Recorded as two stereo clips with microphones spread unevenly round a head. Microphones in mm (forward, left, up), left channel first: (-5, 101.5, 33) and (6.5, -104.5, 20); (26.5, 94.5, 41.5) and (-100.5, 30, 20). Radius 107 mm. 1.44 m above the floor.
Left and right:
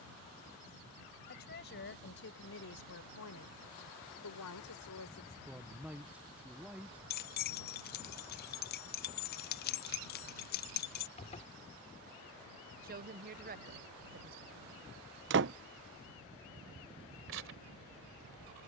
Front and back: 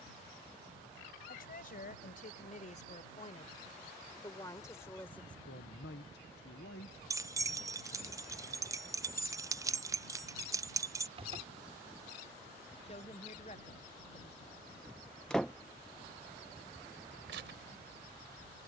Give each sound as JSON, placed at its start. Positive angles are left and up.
{"t": 1.3, "sound": "a woman speaking", "azimuth_deg": 45}
{"t": 5.5, "sound": "a man speaking", "azimuth_deg": -5}
{"t": 7.1, "sound": "keys jangling", "azimuth_deg": 135}
{"t": 11.2, "sound": "a zipper", "azimuth_deg": 155}
{"t": 12.8, "sound": "a woman speaking", "azimuth_deg": -35}
{"t": 15.3, "sound": "a door slam", "azimuth_deg": -55}
{"t": 17.3, "sound": "tearing paper", "azimuth_deg": -115}